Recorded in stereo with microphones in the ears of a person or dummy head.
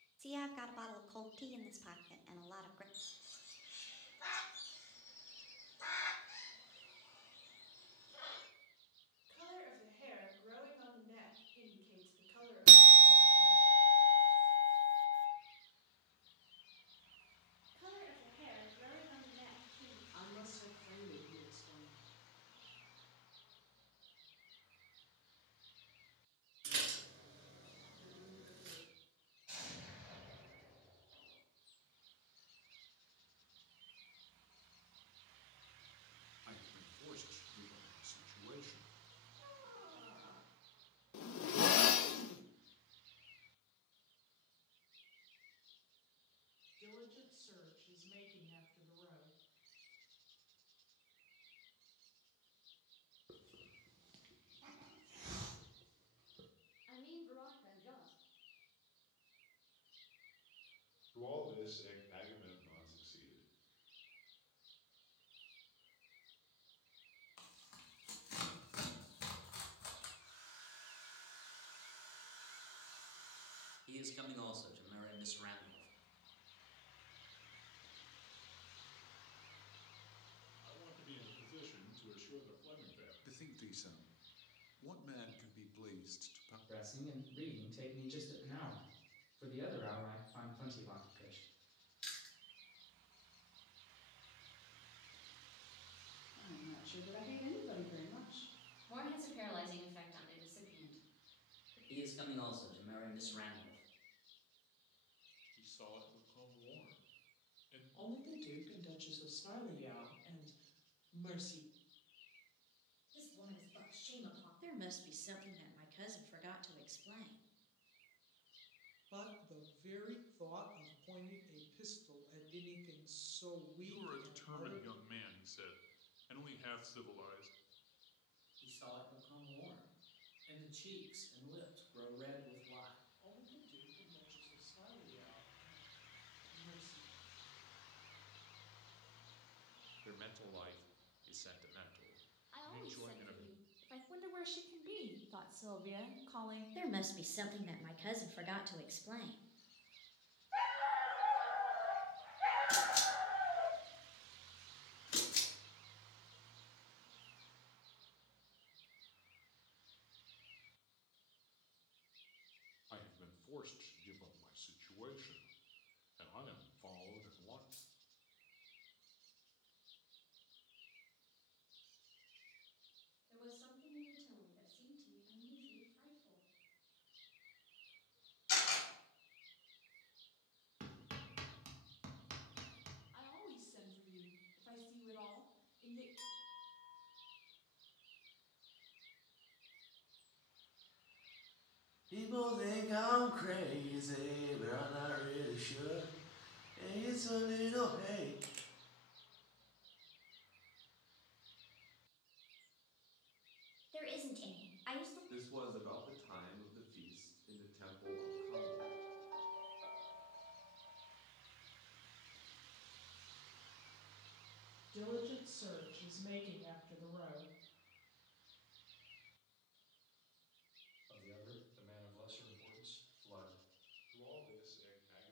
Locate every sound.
0.2 s a woman speaking: centre (ahead or behind), 0.8 m
2.9 s a bird: 15° left (ahead or behind), 0.6 m
9.3 s a woman speaking: 55° right (ahead or behind), 2.5 m
12.7 s a bell: 40° right (ahead or behind), 0.7 m
17.7 s a woman speaking: 45° right (ahead or behind), 1.2 m
20.1 s a woman speaking: 70° left (ahead or behind), 1.1 m
26.6 s dishes clattering: 65° right (ahead or behind), 3 m
29.5 s an explosion: 5° right (ahead or behind), 4 m
36.5 s a man speaking: 80° right, 1.0 m
39.4 s a squeak: 50° right (ahead or behind), 0.8 m
41.1 s a zipper: 70° left (ahead or behind), 0.5 m
46.8 s a woman speaking: centre (ahead or behind), 3.5 m
53.3 s a hiss: 20° right (ahead or behind), 0.5 m
56.9 s a woman speaking: 30° left (ahead or behind), 1.1 m
61.1 s a man speaking: 30° left (ahead or behind), 1.8 m
67.4 s tearing paper: 50° left (ahead or behind), 1.2 m
70.2 s a hair dryer: 85° right, 3 m
73.9 s a man speaking: 75° right (ahead or behind), 1.1 m
80.6 s a man speaking: 60° left (ahead or behind), 2.0 m
83.2 s a man speaking: 80° left, 0.8 m
86.7 s a man speaking: 5° left (ahead or behind), 2 m
92.0 s chewing: 10° left (ahead or behind), 2.5 m
96.4 s a woman speaking: 40° left (ahead or behind), 1.2 m
98.9 s a woman speaking: 5° left (ahead or behind), 2.5 m
101.9 s a man speaking: 55° left (ahead or behind), 2 m
105.6 s a man speaking: 45° left (ahead or behind), 0.9 m
107.9 s a woman speaking: 35° left (ahead or behind), 2.0 m
113.1 s a woman speaking: 45° left (ahead or behind), 3.5 m
114.6 s a woman speaking: 40° right (ahead or behind), 1.2 m
119.1 s a woman speaking: 35° right (ahead or behind), 1.0 m
123.8 s a man speaking: 75° left (ahead or behind), 0.8 m
128.6 s a man speaking: 65° right (ahead or behind), 1.6 m
133.2 s a woman speaking: 40° left (ahead or behind), 3.5 m
140.1 s a man speaking: 70° right (ahead or behind), 0.7 m
142.5 s a woman speaking: 15° left (ahead or behind), 1.1 m
144.1 s a woman speaking: 20° right (ahead or behind), 0.7 m
146.8 s a woman speaking: 5° right (ahead or behind), 0.7 m
150.5 s a dog barking: centre (ahead or behind), 0.7 m
152.7 s a camera shutter: 80° left, 3.5 m
162.9 s a man speaking: 25° left (ahead or behind), 0.7 m
167.7 s keys jangling: 60° left (ahead or behind), 2.5 m
173.3 s a woman speaking: centre (ahead or behind), 3.5 m
178.5 s a camera shutter: 80° left, 3 m
180.8 s hammering: 40° right (ahead or behind), 1.0 m
183.1 s a woman speaking: 70° left (ahead or behind), 2 m
186.2 s a clink: 25° left (ahead or behind), 1.7 m
192.1 s singing: 5° left (ahead or behind), 0.9 m
198.4 s a camera shutter: 50° right (ahead or behind), 0.9 m
203.9 s a woman speaking: 5° left (ahead or behind), 1.6 m
205.3 s a man speaking: 75° right (ahead or behind), 1.2 m
208.0 s a piano: 85° right, 2 m
214.9 s a woman speaking: 20° right (ahead or behind), 1.5 m
221.1 s a man speaking: 10° right (ahead or behind), 2.5 m
224.1 s a man speaking: 80° left, 1.9 m